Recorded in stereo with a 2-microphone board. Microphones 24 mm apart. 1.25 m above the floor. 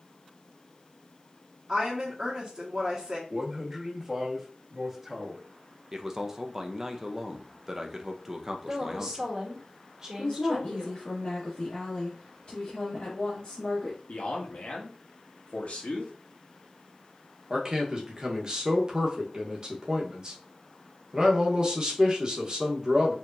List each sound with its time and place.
1.7 s a woman speaking: 35° right (ahead or behind), 1.4 m
3.3 s a man speaking: 5° right (ahead or behind), 1.5 m
5.9 s a man speaking: 15° right (ahead or behind), 0.7 m
8.7 s a woman speaking: 20° right (ahead or behind), 1.4 m
10.2 s a woman speaking: 40° left (ahead or behind), 1.5 m
14.1 s a man speaking: 60° left (ahead or behind), 1.1 m
17.5 s a man speaking: 30° right (ahead or behind), 1.2 m